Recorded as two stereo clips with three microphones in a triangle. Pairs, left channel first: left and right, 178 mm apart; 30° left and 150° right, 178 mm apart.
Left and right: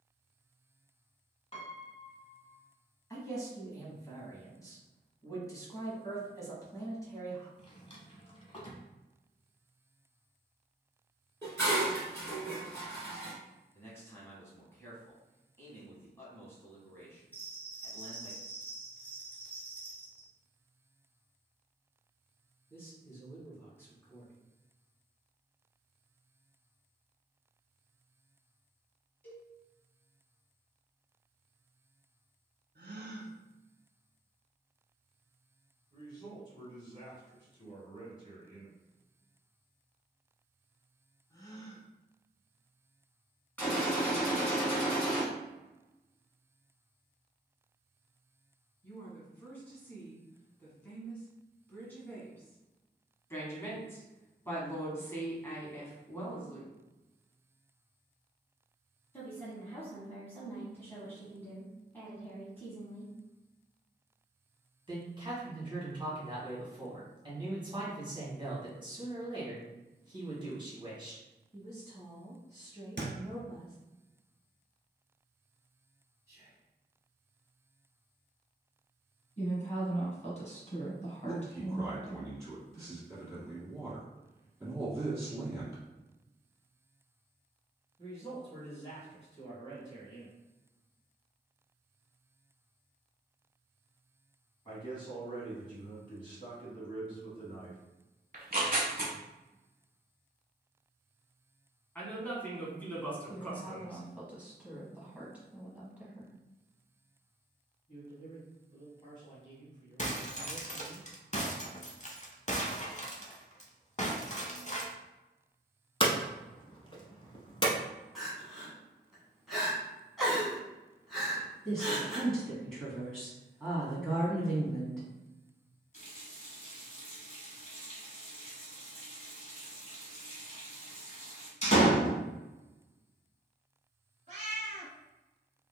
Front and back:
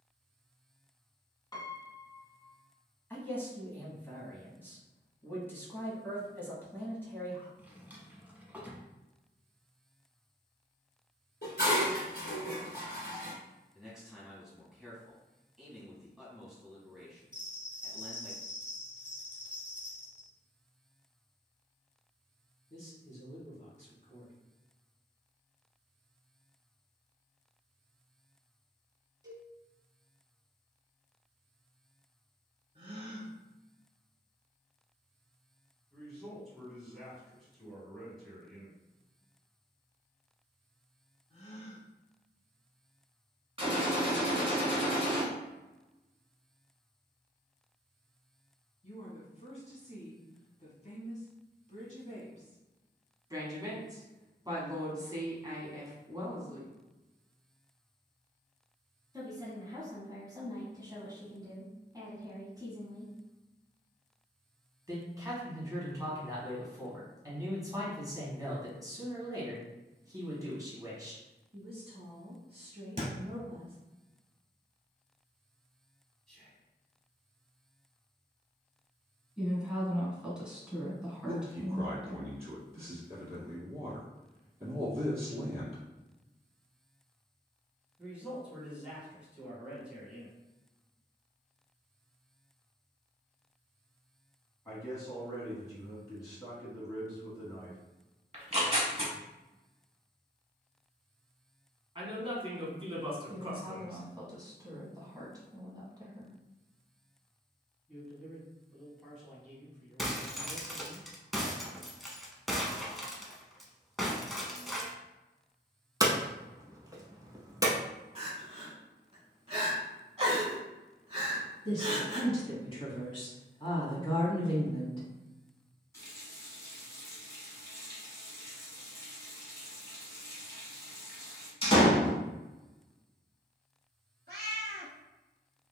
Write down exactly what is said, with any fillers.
I guess you Ampharians would describe Earth as a planetary... The next time I was more careful, aiming with the utmost deliberation. At length I... This is a LibriVox recording. The results were disastrous to our hereditary enemy. You are the first to see the famous Bridge of Apes. Strange Events by Lord C A F Wellesley. She'll be setting the house on fire some night to show what she can do, added Harry teasingly. Then Catherine had heard him talking that way before, and knew in spite of his saying no that sooner or later he would do as she wished. He was tall, straight, and robust. Even Paladinov felt a stir at the heart. He cried, pointing to it. This is evidently water, and all this land. The results were disastrous to our hereditary enemy. I guess already that you have been stuck in the ribs with a knife. I know nothing of filibuster customs. Paladinov felt a stir at the heart and went up to her. You have delivered the little parcel I gave you for your This is the hunt that we traverse. Ah, the Garden of England.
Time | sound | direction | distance
1.5 | a piano | 80° left | 0.6 m
3.1 | a man speaking | 85° left | 1.1 m
7.6 | a drawer | 135° left | 0.8 m
11.4 | dishes clattering | 15° left | 1.8 m
13.7 | a man speaking | 130° left | 1.2 m
17.3 | a bell | 85° right | 1.0 m
22.7 | a man speaking | 20° left | 1.4 m
29.2 | a cowbell | 165° left | 1.1 m
32.8 | a gasp | 95° right | 1.1 m
35.9 | a man speaking | 115° left | 1.7 m
41.3 | a gasp | 35° left | 0.7 m
43.6 | a gunshot | 165° left | 1.5 m
48.8 | a woman speaking | 15° left | 1.4 m
53.3 | a woman speaking | 155° left | 1.1 m
59.1 | a woman speaking | 160° left | 1.2 m
64.9 | a man speaking | 105° right | 1.5 m
71.5 | a woman speaking | 145° right | 1.3 m
73.0 | a thud | 95° right | 1.4 m
76.3 | whispering | 55° right | 1.5 m
79.4 | a woman speaking | 125° left | 1.5 m
81.3 | a man speaking | 150° right | 1.8 m
88.0 | a man speaking | 125° left | 1.7 m
94.7 | a man speaking | 80° left | 1.6 m
98.3 | tearing paper | 105° right | 0.8 m
102.0 | a man speaking | 165° left | 1.3 m
103.3 | a woman speaking | 160° right | 1.1 m
107.9 | a man speaking | 115° left | 1.1 m
110.0 | breaking glass | 120° left | 0.6 m
116.0 | hammering | 150° left | 0.6 m
118.2 | crying | straight behind | 1.2 m
121.7 | a woman speaking | 5° left | 1.8 m
125.9 | a running tap | 95° left | 1.1 m
131.6 | a door slam | 70° left | 1.0 m
134.3 | a cat meowing | 135° right | 1.3 m